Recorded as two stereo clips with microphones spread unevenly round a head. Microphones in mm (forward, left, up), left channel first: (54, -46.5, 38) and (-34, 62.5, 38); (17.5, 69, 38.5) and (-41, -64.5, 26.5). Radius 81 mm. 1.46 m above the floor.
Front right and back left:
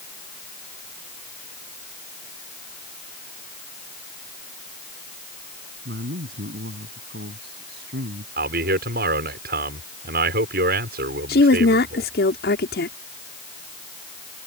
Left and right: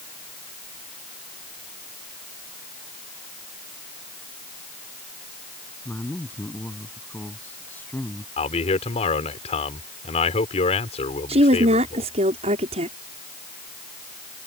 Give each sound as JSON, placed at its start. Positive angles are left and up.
{"t": 5.8, "sound": "a man speaking", "azimuth_deg": 145}
{"t": 8.4, "sound": "a man speaking", "azimuth_deg": 115}
{"t": 11.3, "sound": "a woman speaking", "azimuth_deg": -60}